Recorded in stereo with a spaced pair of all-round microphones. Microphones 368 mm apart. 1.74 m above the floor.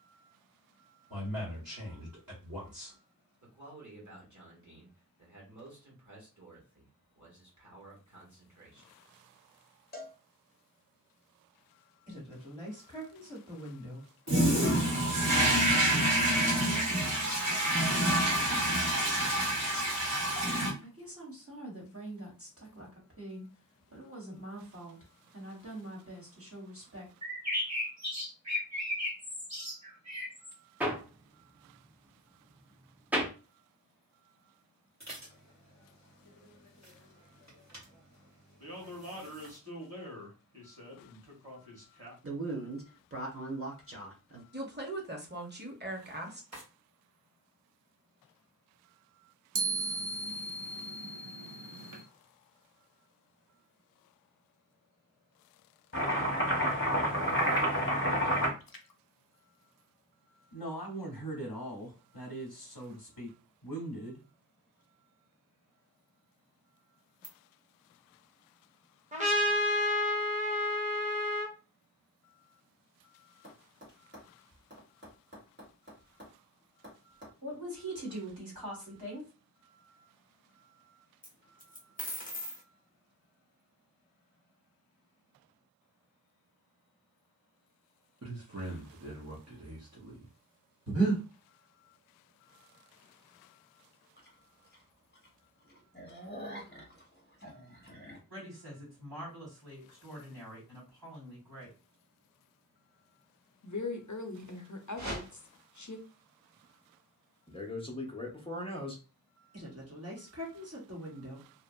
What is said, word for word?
My manner changed at once. The quality about John Dean that had most impressed Dorothy was his power of concentration. It had little lace curtains at the window. I guess I'm sorry that Vrain got stuck like a pig, but it wasn't my fault, and I've done my best to show respect. The other ladder is still there, he said, and took off his cap. The wound brought on Lockjaw. You'll play with us, won't you? Eric asked. No, I weren't hurt at all. That is, so to speak, wounded. What was he to do with these costly things? But his friend had interrupted hastily. Freddie says it's marvelously extraordinary and appallingly great. Very early in her efforts, she... There goes the leak right before our nose. It had little lace curtains at the window.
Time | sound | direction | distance
1.1 | a man speaking | 65° right (ahead or behind) | 1.6 m
3.4 | a man speaking | 50° right (ahead or behind) | 1.5 m
9.9 | a cowbell | 25° left (ahead or behind) | 0.7 m
12.1 | a woman speaking | 10° right (ahead or behind) | 1.1 m
14.3 | a toilet flushing | 50° right (ahead or behind) | 1.1 m
20.8 | a woman speaking | 35° right (ahead or behind) | 1.2 m
27.2 | a bird | 45° right (ahead or behind) | 1.0 m
30.8 | hammering | 5° right (ahead or behind) | 0.6 m
35.0 | dishes clattering | 45° right (ahead or behind) | 1.1 m
38.6 | a man speaking | 40° right (ahead or behind) | 1.3 m
42.2 | a man speaking | 35° right (ahead or behind) | 0.9 m
44.5 | a woman speaking | 30° right (ahead or behind) | 0.8 m
46.5 | a drawer | 40° right (ahead or behind) | 1.7 m
49.5 | a chime | 60° right (ahead or behind) | 0.5 m
55.9 | chopping | 30° left (ahead or behind) | 0.8 m
58.6 | a splash | 70° left (ahead or behind) | 0.5 m
60.5 | a man speaking | 80° left | 0.7 m
67.2 | a ringtone | 5° right (ahead or behind) | 1.0 m
69.1 | a trumpet | 20° right (ahead or behind) | 0.8 m
73.4 | tapping | 30° right (ahead or behind) | 1.4 m
77.4 | a woman speaking | 80° right | 1.8 m
81.2 | a dropped coin | 20° left (ahead or behind) | 1.0 m
88.2 | a man speaking | 45° right (ahead or behind) | 0.7 m
90.9 | breathing | 40° right (ahead or behind) | 1.2 m
94.2 | chewing | 30° left (ahead or behind) | 0.8 m
98.3 | a woman speaking | 85° right | 1.7 m
103.6 | a woman speaking | 50° left (ahead or behind) | 0.6 m
105.0 | a whoosh | 50° right (ahead or behind) | 1.4 m
107.5 | a man speaking | 15° left (ahead or behind) | 0.6 m
109.5 | a woman speaking | 40° right (ahead or behind) | 1.0 m